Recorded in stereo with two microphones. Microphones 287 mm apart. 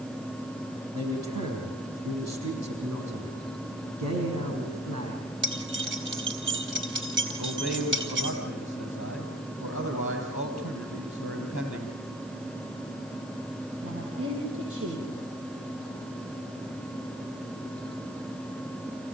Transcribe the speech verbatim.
They return through the streets of Nottingham, gay now with flag. Obey with reluctance, says I, or otherwise alternatives are impending. And thin to cheek.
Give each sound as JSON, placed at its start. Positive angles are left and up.
{"t": 0.9, "sound": "a man speaking", "side_deg": -60, "distance_m": 6.0}
{"t": 5.4, "sound": "keys jangling", "side_deg": -40, "distance_m": 2.5}
{"t": 7.4, "sound": "a man speaking", "side_deg": 60, "distance_m": 4.5}
{"t": 13.8, "sound": "a woman speaking", "side_deg": -50, "distance_m": 4.0}